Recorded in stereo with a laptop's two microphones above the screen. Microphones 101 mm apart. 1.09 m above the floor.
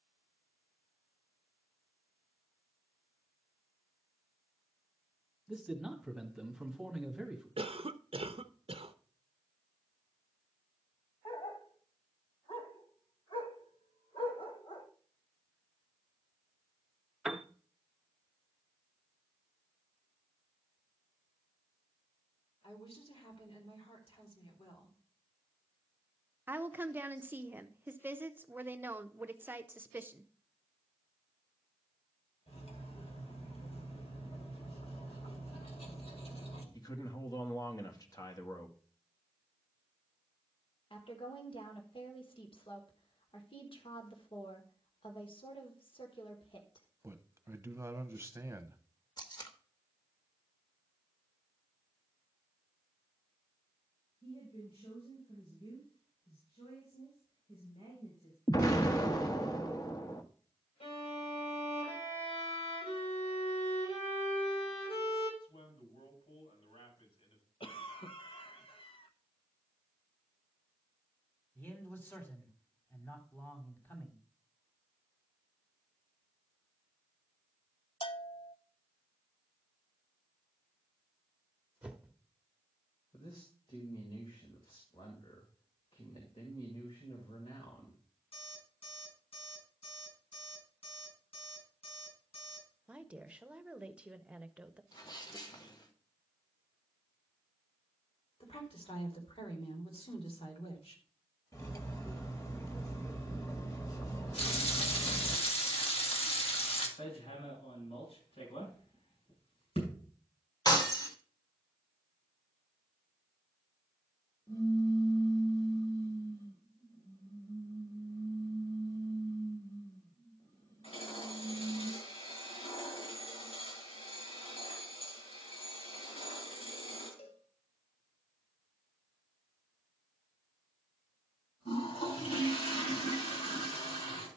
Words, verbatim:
This did not prevent them from forming a very I wish it to happen, and my heart tells me it will. I will come down and see him. His visits, were they known, would excite suspicion. He couldn't hold on long enough to tie the rope. After going down a fairly steep slope, our feet trod the floor of a sort of circular pit. But I do not understand. He had been chosen for his youth, his joyousness, his magnetism. Swam the whirlpool and the rapids in a... The end was certain, and not long in coming. This diminution of splendor came a diminution of renown. My dear, shall I relate to you an anecdote that... The practiced eye of the prairie man would soon decide which. Sledgehammer on mulch, take one.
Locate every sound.
5.5 s a man speaking: 5° right (ahead or behind), 1.9 m
7.6 s a cough: 65° right (ahead or behind), 0.5 m
11.2 s a dog barking: 60° left (ahead or behind), 1.7 m
17.2 s a piano: 5° right (ahead or behind), 0.8 m
22.6 s a woman speaking: 80° left, 4.5 m
26.5 s a woman speaking: 20° right (ahead or behind), 0.7 m
32.5 s cutlery clinking: 80° left, 2.5 m
36.7 s a man speaking: 40° left (ahead or behind), 1.8 m
40.9 s a woman speaking: 60° left (ahead or behind), 1.5 m
47.0 s a man speaking: 25° right (ahead or behind), 1.1 m
49.2 s tape being pulled: 45° left (ahead or behind), 1.1 m
54.2 s a woman speaking: 75° left (ahead or behind), 5.5 m
58.5 s an explosion: 40° left (ahead or behind), 1.1 m
60.8 s a violin: 85° left, 5 m
65.4 s a man speaking: 75° left (ahead or behind), 7 m
67.6 s a cough: 60° left (ahead or behind), 1.2 m
71.5 s a man speaking: 20° left (ahead or behind), 3 m
78.0 s a bell: 65° left (ahead or behind), 0.6 m
81.8 s a whoosh: 15° right (ahead or behind), 0.9 m
83.1 s a man speaking: 65° left (ahead or behind), 2 m
88.3 s an alarm clock: 75° left (ahead or behind), 4.5 m
92.9 s a woman speaking: 10° right (ahead or behind), 1.1 m
94.9 s a sneeze: 45° left (ahead or behind), 1.2 m
98.4 s a woman speaking: 80° left, 2.5 m
101.5 s cutlery clinking: 35° left (ahead or behind), 1.1 m
104.4 s frying: 75° left (ahead or behind), 1.9 m
107.0 s hammering: 90° left, 6.5 m
110.7 s breaking glass: 40° left (ahead or behind), 2.5 m
114.5 s a pop: 40° left (ahead or behind), 3 m
120.8 s hammering: 85° left, 7 m
127.2 s a cowbell: 80° left, 1.5 m
131.7 s a toilet flushing: 85° left, 4.5 m